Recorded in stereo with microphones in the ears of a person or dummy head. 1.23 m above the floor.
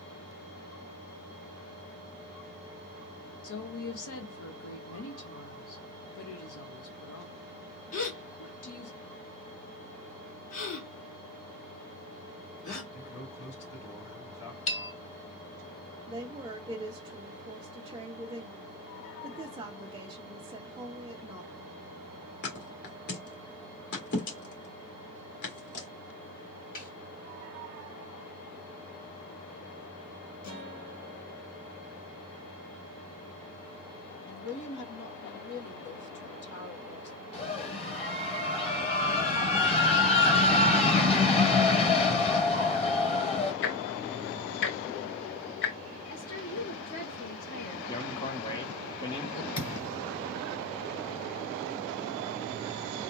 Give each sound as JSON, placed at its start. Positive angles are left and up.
{"t": 3.4, "sound": "a woman speaking", "side_deg": 75, "distance_m": 1.0}
{"t": 7.9, "sound": "a gasp", "side_deg": 40, "distance_m": 1.7}
{"t": 12.9, "sound": "a man speaking", "side_deg": 55, "distance_m": 3.0}
{"t": 14.7, "sound": "a bell", "side_deg": 35, "distance_m": 2.0}
{"t": 16.1, "sound": "a woman speaking", "side_deg": -20, "distance_m": 0.7}
{"t": 22.4, "sound": "a thud", "side_deg": 50, "distance_m": 1.6}
{"t": 26.8, "sound": "a snare drum", "side_deg": 45, "distance_m": 2.5}
{"t": 30.4, "sound": "a guitar", "side_deg": 85, "distance_m": 1.3}
{"t": 34.3, "sound": "a woman speaking", "side_deg": 55, "distance_m": 1.2}
{"t": 37.3, "sound": "a scream", "side_deg": 30, "distance_m": 2.5}
{"t": 43.6, "sound": "ticking", "side_deg": 65, "distance_m": 0.6}
{"t": 46.1, "sound": "a woman speaking", "side_deg": 45, "distance_m": 1.0}
{"t": 47.9, "sound": "a man speaking", "side_deg": 25, "distance_m": 0.7}
{"t": 49.5, "sound": "a thud", "side_deg": 25, "distance_m": 1.6}